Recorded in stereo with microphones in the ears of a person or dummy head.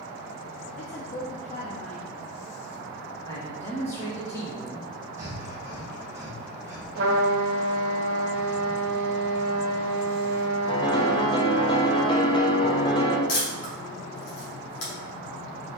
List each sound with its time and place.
0.8 s a woman speaking: 35° left (ahead or behind), 0.5 m
3.2 s a man speaking: 10° left (ahead or behind), 1.3 m
5.2 s breathing: 25° right (ahead or behind), 0.9 m
7.0 s a trumpet: 55° right (ahead or behind), 1.8 m
10.7 s a piano: 15° left (ahead or behind), 0.6 m
13.3 s a camera shutter: 60° left (ahead or behind), 1.8 m